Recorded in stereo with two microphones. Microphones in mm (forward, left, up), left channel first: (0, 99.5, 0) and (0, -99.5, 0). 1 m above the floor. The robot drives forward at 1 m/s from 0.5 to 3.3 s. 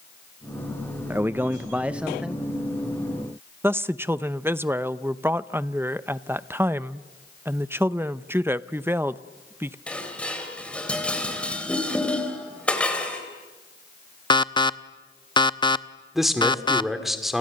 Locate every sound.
1.1 s a man speaking: 10° right (ahead or behind), 0.5 m; by 2.4 s 5° right (ahead or behind), 1.3 m
3.6 s a woman speaking: 10° right (ahead or behind), 0.7 m
9.9 s dishes clattering: 5° left (ahead or behind), 3.5 m
14.3 s an alarm: 25° left (ahead or behind), 0.6 m
16.1 s a man speaking: centre (ahead or behind), 2.5 m